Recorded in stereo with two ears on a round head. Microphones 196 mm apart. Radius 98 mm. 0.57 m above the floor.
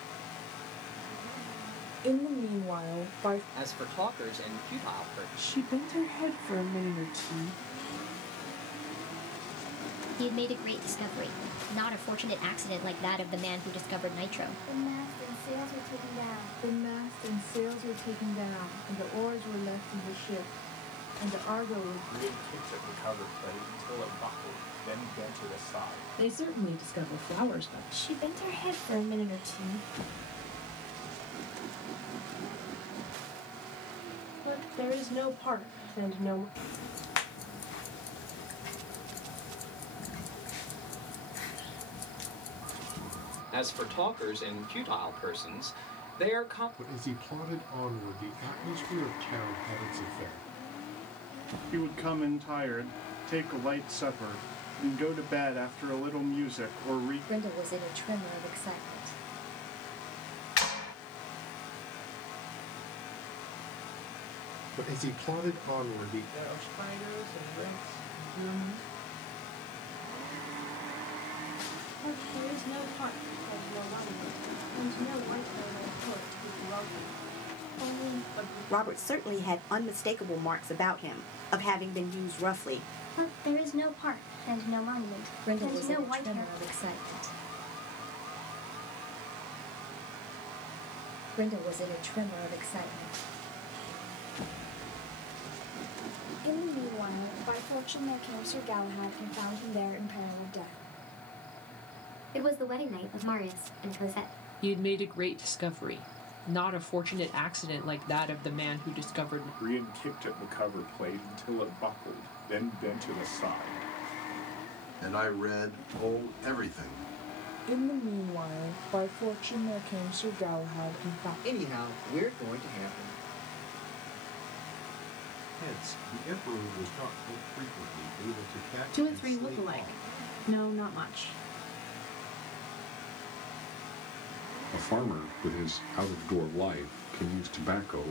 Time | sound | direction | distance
2.0 | a woman speaking | 10° right (ahead or behind) | 0.9 m
3.5 | a man speaking | 15° right (ahead or behind) | 0.6 m
5.4 | a woman speaking | 15° left (ahead or behind) | 0.6 m
10.2 | a woman speaking | 25° left (ahead or behind) | 0.6 m
14.7 | a woman speaking | 40° left (ahead or behind) | 2.5 m
16.6 | a woman speaking | 40° left (ahead or behind) | 1.8 m
22.1 | a man speaking | 20° left (ahead or behind) | 1.4 m
26.2 | a woman speaking | 50° left (ahead or behind) | 1.5 m
27.9 | a woman speaking | 35° left (ahead or behind) | 2 m
34.5 | a woman speaking | 20° left (ahead or behind) | 1.5 m
36.5 | ticking | 55° left (ahead or behind) | 0.6 m
43.5 | a man speaking | 50° left (ahead or behind) | 2.5 m
46.8 | a man speaking | 30° right (ahead or behind) | 1.1 m
51.7 | a man speaking | 5° right (ahead or behind) | 1.2 m
57.3 | a woman speaking | 20° right (ahead or behind) | 0.7 m
60.6 | a clap | 65° left (ahead or behind) | 1.6 m
64.8 | a man speaking | 15° left (ahead or behind) | 1.9 m
66.3 | a woman speaking | 30° left (ahead or behind) | 1.9 m
72.0 | a woman speaking | 25° left (ahead or behind) | 1.3 m
78.7 | a woman speaking | 15° left (ahead or behind) | 0.8 m
83.2 | a woman speaking | 40° left (ahead or behind) | 1.5 m
85.5 | a woman speaking | 30° right (ahead or behind) | 0.7 m
91.4 | a woman speaking | 10° right (ahead or behind) | 0.8 m
96.4 | a woman speaking | 30° left (ahead or behind) | 1.1 m
102.3 | a woman speaking | 15° left (ahead or behind) | 1.6 m
104.6 | a woman speaking | 20° left (ahead or behind) | 0.6 m
109.6 | a man speaking | 45° left (ahead or behind) | 1.2 m
115.0 | a man speaking | 65° left (ahead or behind) | 1.9 m
117.7 | a woman speaking | 10° left (ahead or behind) | 0.8 m
121.4 | a man speaking | 40° left (ahead or behind) | 2 m
125.6 | a man speaking | 20° left (ahead or behind) | 3 m
128.9 | a woman speaking | 50° left (ahead or behind) | 1.1 m
134.7 | a man speaking | 15° left (ahead or behind) | 0.9 m